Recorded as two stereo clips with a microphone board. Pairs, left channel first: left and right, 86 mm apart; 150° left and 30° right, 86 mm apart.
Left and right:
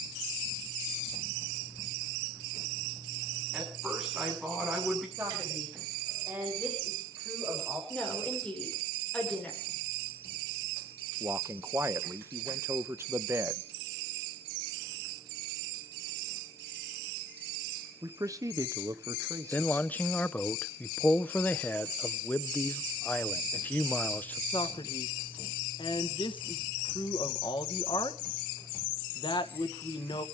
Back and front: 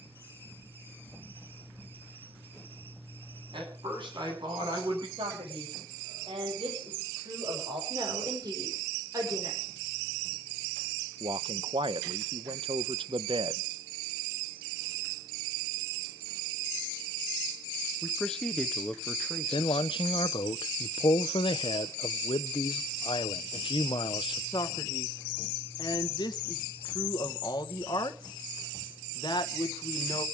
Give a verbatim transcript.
At first I thought I would be company. And this is true of all. No, indeed. A dinner. Walking quietly, he went over to the bed. We proceeded to look for trees. Then launching our boat, we pulled for the head of Whidbey Island, a few miles to Socrates. And this is true of all the arts, that which we know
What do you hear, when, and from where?
3.5 s a man speaking: 5° right, 9 m; by 5.1 s straight ahead, 9.5 m
5.2 s a man speaking: 20° right, 7 m
7.9 s a woman speaking: 15° left, 5 m
11.2 s a man speaking: 30° right, 0.8 m
18.0 s a man speaking: 130° right, 0.8 m
19.5 s a man speaking: 160° left, 0.7 m
24.5 s a man speaking: 115° left, 1.4 m